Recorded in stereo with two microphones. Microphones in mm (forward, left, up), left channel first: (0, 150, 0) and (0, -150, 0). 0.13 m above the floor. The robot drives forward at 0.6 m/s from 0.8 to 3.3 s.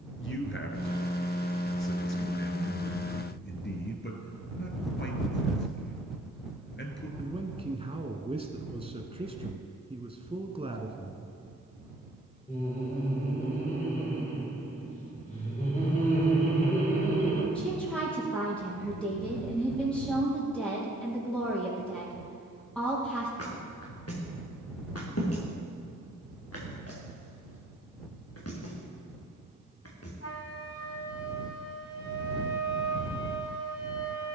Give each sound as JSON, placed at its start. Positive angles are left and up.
{"t": 0.2, "sound": "a man speaking", "side_deg": 40, "distance_m": 1.6}
{"t": 7.2, "sound": "a man speaking", "side_deg": -20, "distance_m": 1.0}
{"t": 12.5, "sound": "laughter", "side_deg": 25, "distance_m": 4.5}
{"t": 17.6, "sound": "a woman speaking", "side_deg": 5, "distance_m": 5.0}
{"t": 23.4, "sound": "a thud", "side_deg": 50, "distance_m": 3.5}
{"t": 30.2, "sound": "a flute", "side_deg": 45, "distance_m": 2.0}